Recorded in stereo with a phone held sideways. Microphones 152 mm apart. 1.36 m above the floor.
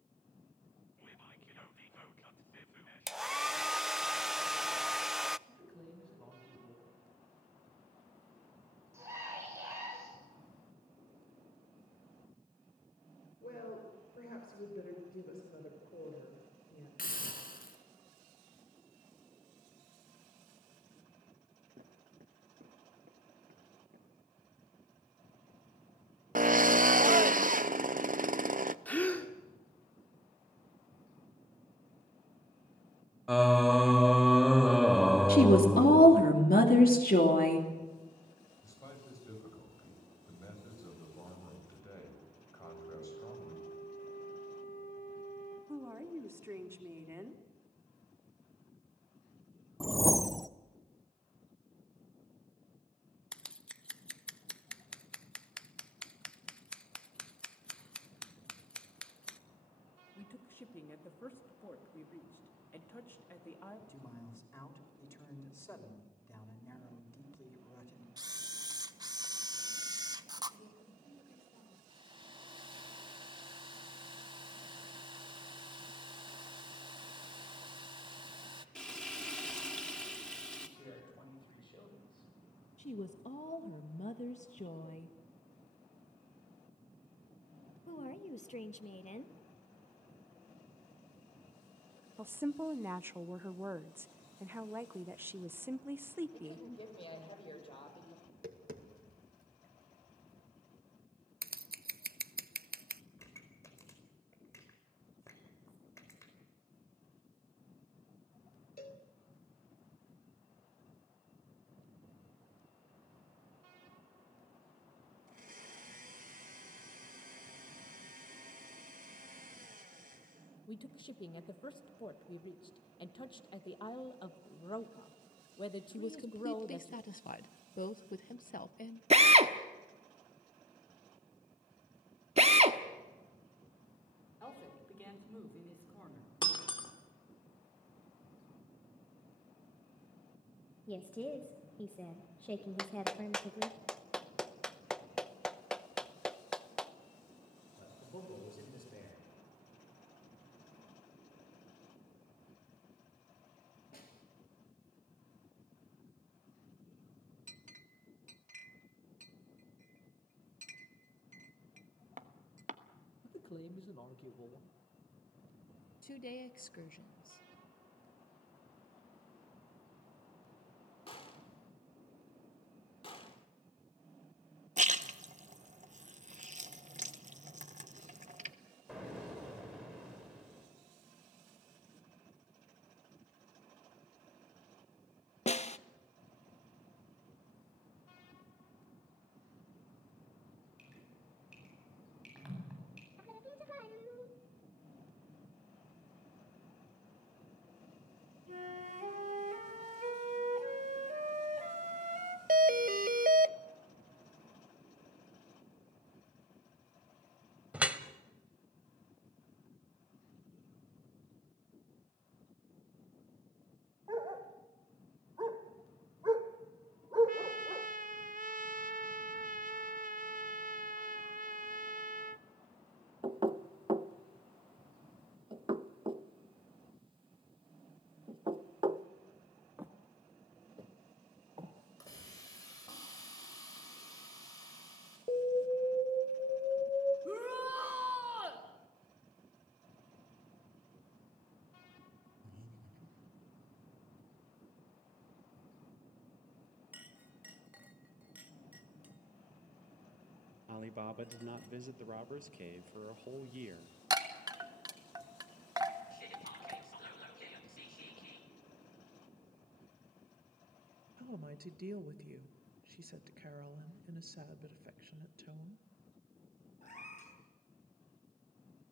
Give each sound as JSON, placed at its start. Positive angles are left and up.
{"t": 1.0, "sound": "whispering", "side_deg": 10, "distance_m": 0.6}
{"t": 3.1, "sound": "a hair dryer", "side_deg": -5, "distance_m": 0.5}
{"t": 5.5, "sound": "a man speaking", "side_deg": 5, "distance_m": 8.0}
{"t": 8.9, "sound": "a scream", "side_deg": -15, "distance_m": 7.0}
{"t": 13.4, "sound": "a woman speaking", "side_deg": 80, "distance_m": 5.0}
{"t": 17.0, "sound": "a hiss", "side_deg": 75, "distance_m": 3.5}
{"t": 21.8, "sound": "footsteps", "side_deg": -65, "distance_m": 3.0}
{"t": 26.4, "sound": "a drill", "side_deg": -60, "distance_m": 0.8}
{"t": 28.9, "sound": "a gasp", "side_deg": 10, "distance_m": 1.7}
{"t": 33.3, "sound": "singing", "side_deg": 0, "distance_m": 0.6}
{"t": 35.3, "sound": "a woman speaking", "side_deg": 75, "distance_m": 3.5}
{"t": 38.6, "sound": "a man speaking", "side_deg": 20, "distance_m": 8.5}
{"t": 42.6, "sound": "a flute", "side_deg": 80, "distance_m": 5.5}
{"t": 45.7, "sound": "a woman speaking", "side_deg": -15, "distance_m": 3.0}
{"t": 49.8, "sound": "a whoosh", "side_deg": 0, "distance_m": 0.8}
{"t": 53.3, "sound": "scissors", "side_deg": 5, "distance_m": 0.8}
{"t": 60.1, "sound": "a woman speaking", "side_deg": 15, "distance_m": 2.5}
{"t": 63.9, "sound": "a man speaking", "side_deg": 20, "distance_m": 4.5}
{"t": 68.2, "sound": "a camera shutter", "side_deg": -25, "distance_m": 0.8}
{"t": 70.5, "sound": "a woman speaking", "side_deg": 80, "distance_m": 6.5}
{"t": 71.9, "sound": "a hair dryer", "side_deg": -35, "distance_m": 1.4}
{"t": 78.8, "sound": "frying", "side_deg": 5, "distance_m": 3.5}
{"t": 80.8, "sound": "a man speaking", "side_deg": 30, "distance_m": 8.5}
{"t": 82.8, "sound": "a woman speaking", "side_deg": 50, "distance_m": 1.4}
{"t": 87.9, "sound": "a woman speaking", "side_deg": 50, "distance_m": 1.6}
{"t": 92.2, "sound": "a woman speaking", "side_deg": -15, "distance_m": 0.8}
{"t": 96.3, "sound": "a woman speaking", "side_deg": 35, "distance_m": 5.0}
{"t": 98.2, "sound": "tapping", "side_deg": -75, "distance_m": 2.0}
{"t": 101.4, "sound": "scissors", "side_deg": -85, "distance_m": 0.6}
{"t": 103.2, "sound": "a pop", "side_deg": 20, "distance_m": 4.5}
{"t": 108.8, "sound": "a cowbell", "side_deg": 80, "distance_m": 3.0}
{"t": 115.3, "sound": "a blender", "side_deg": -70, "distance_m": 3.0}
{"t": 120.7, "sound": "a woman speaking", "side_deg": 30, "distance_m": 1.8}
{"t": 125.9, "sound": "a woman speaking", "side_deg": 65, "distance_m": 0.8}
{"t": 129.1, "sound": "a drill", "side_deg": -45, "distance_m": 1.2}
{"t": 134.4, "sound": "a man speaking", "side_deg": 10, "distance_m": 4.5}
{"t": 136.4, "sound": "breaking glass", "side_deg": 30, "distance_m": 2.5}
{"t": 140.9, "sound": "a woman speaking", "side_deg": 10, "distance_m": 1.4}
{"t": 142.8, "sound": "a clap", "side_deg": 5, "distance_m": 0.9}
{"t": 147.8, "sound": "a man speaking", "side_deg": 75, "distance_m": 5.5}
{"t": 153.9, "sound": "a snare drum", "side_deg": 80, "distance_m": 4.0}
{"t": 157.5, "sound": "a clink", "side_deg": -55, "distance_m": 1.1}
{"t": 163.2, "sound": "a man speaking", "side_deg": 40, "distance_m": 1.6}
{"t": 166.0, "sound": "a woman speaking", "side_deg": 70, "distance_m": 1.0}
{"t": 171.1, "sound": "a gunshot", "side_deg": 35, "distance_m": 2.0}
{"t": 174.8, "sound": "a splash", "side_deg": -55, "distance_m": 1.0}
{"t": 178.9, "sound": "an explosion", "side_deg": -5, "distance_m": 7.0}
{"t": 185.5, "sound": "a snare drum", "side_deg": 45, "distance_m": 0.8}
{"t": 190.8, "sound": "dripping", "side_deg": -5, "distance_m": 9.0}
{"t": 193.2, "sound": "singing", "side_deg": -10, "distance_m": 1.2}
{"t": 198.5, "sound": "a flute", "side_deg": -55, "distance_m": 1.8}
{"t": 202.5, "sound": "a doorbell", "side_deg": -65, "distance_m": 0.6}
{"t": 207.7, "sound": "dripping", "side_deg": -10, "distance_m": 1.3}
{"t": 214.1, "sound": "a dog barking", "side_deg": -30, "distance_m": 1.7}
{"t": 217.3, "sound": "a trumpet", "side_deg": -65, "distance_m": 0.7}
{"t": 223.2, "sound": "knocking", "side_deg": -35, "distance_m": 0.6}
{"t": 229.8, "sound": "footsteps", "side_deg": -10, "distance_m": 1.3}
{"t": 232.0, "sound": "a hiss", "side_deg": 25, "distance_m": 7.0}
{"t": 235.3, "sound": "an alarm", "side_deg": 45, "distance_m": 2.5}
{"t": 237.2, "sound": "a shout", "side_deg": -10, "distance_m": 2.5}
{"t": 242.4, "sound": "breathing", "side_deg": -80, "distance_m": 4.0}
{"t": 246.9, "sound": "a clink", "side_deg": -10, "distance_m": 1.7}
{"t": 250.7, "sound": "a man speaking", "side_deg": -60, "distance_m": 1.1}
{"t": 254.1, "sound": "a chime", "side_deg": -25, "distance_m": 1.8}
{"t": 256.1, "sound": "whispering", "side_deg": 75, "distance_m": 1.4}
{"t": 261.2, "sound": "a woman speaking", "side_deg": -80, "distance_m": 1.4}
{"t": 266.8, "sound": "a cat meowing", "side_deg": 50, "distance_m": 7.0}